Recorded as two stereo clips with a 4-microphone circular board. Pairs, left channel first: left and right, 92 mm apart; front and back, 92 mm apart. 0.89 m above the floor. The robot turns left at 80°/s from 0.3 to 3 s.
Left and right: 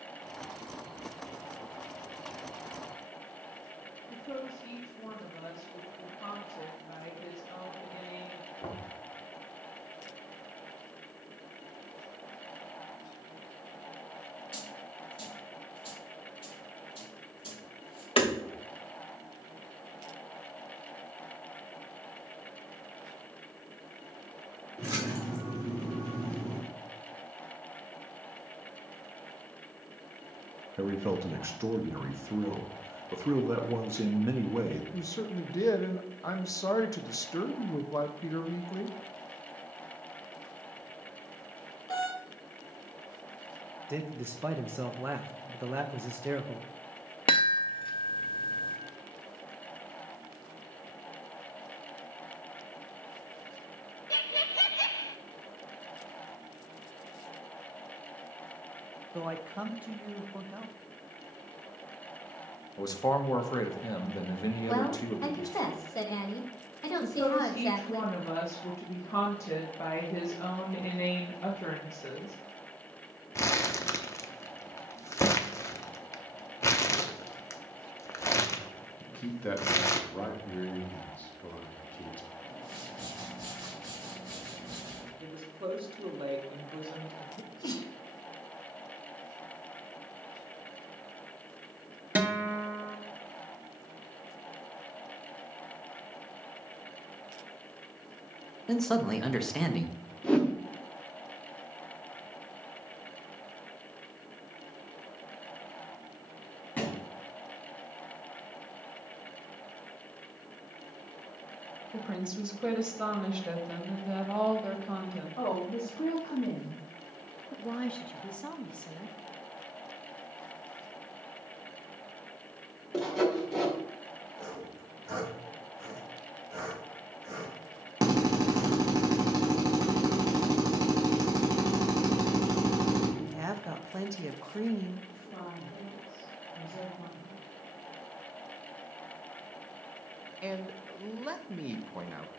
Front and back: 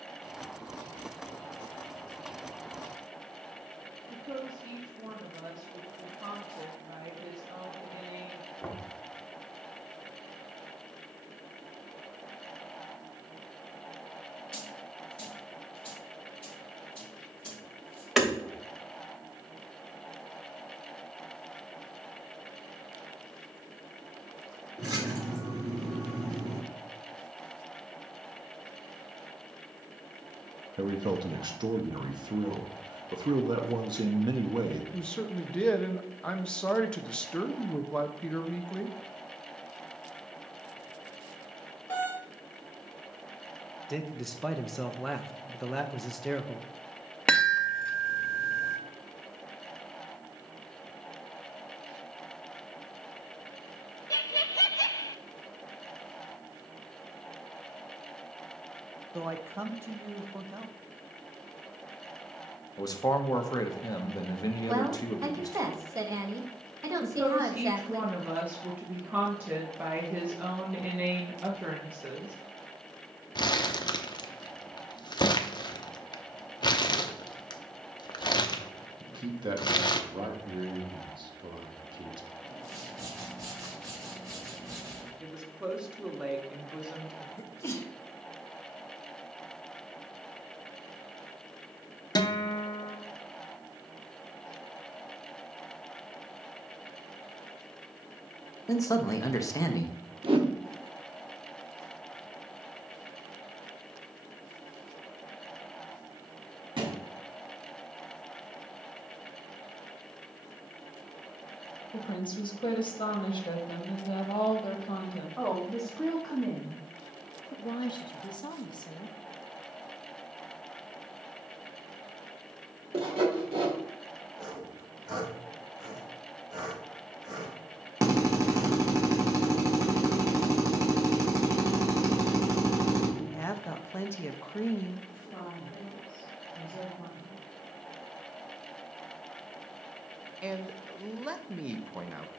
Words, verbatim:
Because each one of us with the concept, right, is opening Harry felt an extraordinary thrill, a thrill that was in many ways. You certainly did, and I'm sorry to disturb you, replied Peter meekly. Dick, despite himself, laughed, but the laugh was hysterical. So I come to you for help. I was far more afraid of him than of any well, other two of the I confess, said Addie. I don't see how exactly. Each one of us were to be haunted by his own inane utterances. Keep that right where it is, Calliope. It was close to a lake embosomed in pixie. Then suddenly understanding. The prince was quite astonished at them and at all their conduct. Oh, Miss Quill, come in. But why should you be sorry, sir? We have got plenty of cream. Fine, thanks. Reserve mine. And let me point out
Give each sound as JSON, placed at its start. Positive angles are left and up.
{"t": 4.1, "sound": "a woman speaking", "azimuth_deg": 145, "distance_m": 1.0}
{"t": 8.6, "sound": "knocking", "azimuth_deg": 75, "distance_m": 1.1}
{"t": 14.5, "sound": "a dropped coin", "azimuth_deg": 80, "distance_m": 4.0}
{"t": 18.2, "sound": "hammering", "azimuth_deg": 95, "distance_m": 3.0}
{"t": 24.8, "sound": "a splash", "azimuth_deg": -140, "distance_m": 3.0}
{"t": 30.8, "sound": "a man speaking", "azimuth_deg": -150, "distance_m": 0.7}
{"t": 34.9, "sound": "a man speaking", "azimuth_deg": 75, "distance_m": 0.7}
{"t": 41.9, "sound": "a doorbell", "azimuth_deg": 60, "distance_m": 2.5}
{"t": 43.9, "sound": "a man speaking", "azimuth_deg": -85, "distance_m": 0.6}
{"t": 47.3, "sound": "a chime", "azimuth_deg": 80, "distance_m": 0.7}
{"t": 54.1, "sound": "laughter", "azimuth_deg": 45, "distance_m": 0.5}
{"t": 59.1, "sound": "a man speaking", "azimuth_deg": -145, "distance_m": 0.7}
{"t": 62.8, "sound": "a man speaking", "azimuth_deg": 45, "distance_m": 0.9}
{"t": 64.7, "sound": "a woman speaking", "azimuth_deg": 135, "distance_m": 1.1}
{"t": 67.0, "sound": "a woman speaking", "azimuth_deg": 125, "distance_m": 1.0}
{"t": 73.3, "sound": "crumpling", "azimuth_deg": 35, "distance_m": 0.6}
{"t": 79.0, "sound": "a man speaking", "azimuth_deg": 160, "distance_m": 1.2}
{"t": 82.4, "sound": "a whoosh", "azimuth_deg": -130, "distance_m": 2.5}
{"t": 85.2, "sound": "a woman speaking", "azimuth_deg": -100, "distance_m": 1.2}
{"t": 87.4, "sound": "a sneeze", "azimuth_deg": 55, "distance_m": 0.9}
{"t": 92.2, "sound": "a guitar", "azimuth_deg": -25, "distance_m": 0.9}
{"t": 98.7, "sound": "a man speaking", "azimuth_deg": 10, "distance_m": 0.8}
{"t": 100.2, "sound": "a whoosh", "azimuth_deg": 170, "distance_m": 1.1}
{"t": 106.8, "sound": "a thud", "azimuth_deg": 160, "distance_m": 1.7}
{"t": 111.9, "sound": "a woman speaking", "azimuth_deg": -10, "distance_m": 1.3}
{"t": 115.4, "sound": "a woman speaking", "azimuth_deg": 90, "distance_m": 1.2}
{"t": 117.5, "sound": "a woman speaking", "azimuth_deg": 15, "distance_m": 0.8}
{"t": 122.9, "sound": "sawing", "azimuth_deg": 175, "distance_m": 2.0}
{"t": 124.4, "sound": "sawing", "azimuth_deg": -145, "distance_m": 4.0}
{"t": 128.0, "sound": "a drill", "azimuth_deg": -130, "distance_m": 1.2}
{"t": 133.2, "sound": "a woman speaking", "azimuth_deg": -50, "distance_m": 0.7}
{"t": 135.1, "sound": "a woman speaking", "azimuth_deg": 65, "distance_m": 2.5}
{"t": 140.4, "sound": "a man speaking", "azimuth_deg": -130, "distance_m": 0.6}